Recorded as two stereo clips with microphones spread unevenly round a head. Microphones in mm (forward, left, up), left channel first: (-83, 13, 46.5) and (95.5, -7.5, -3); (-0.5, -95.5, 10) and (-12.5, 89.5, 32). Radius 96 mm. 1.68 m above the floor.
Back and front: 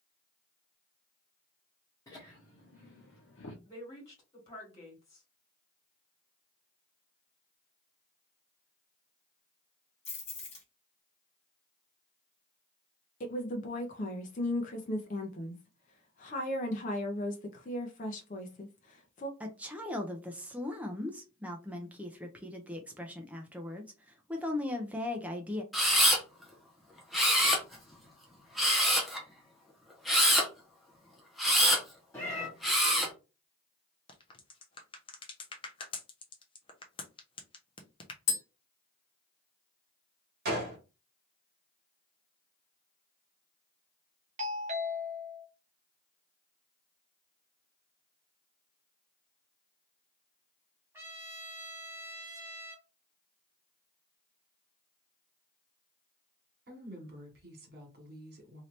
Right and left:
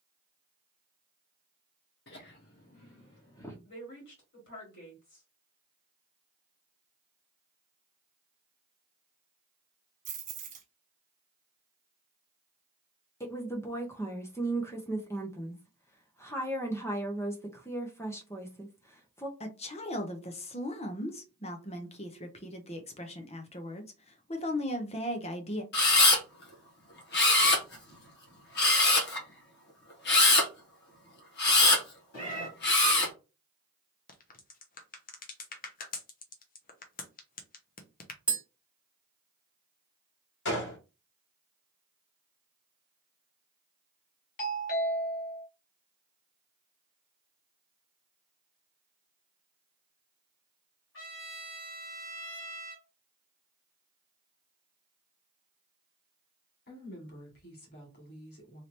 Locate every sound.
2.1 s laughter: 115° right, 1.1 m; by 3.5 s 165° right, 1.1 m
3.6 s a woman speaking: 120° right, 2.0 m
10.1 s keys jangling: 135° left, 1.4 m
13.2 s a woman speaking: 165° right, 0.7 m
19.4 s a woman speaking: 115° right, 0.5 m
25.7 s a camera shutter: 110° right, 0.9 m
32.1 s a cat meowing: 125° right, 2.5 m
34.1 s a crack: 135° right, 0.7 m
38.3 s tapping: 175° left, 1.2 m
40.5 s a gunshot: 55° right, 1.7 m
44.4 s a doorbell: 45° right, 1.3 m
50.9 s a trumpet: 95° right, 2.5 m
56.7 s a woman speaking: 45° right, 1.9 m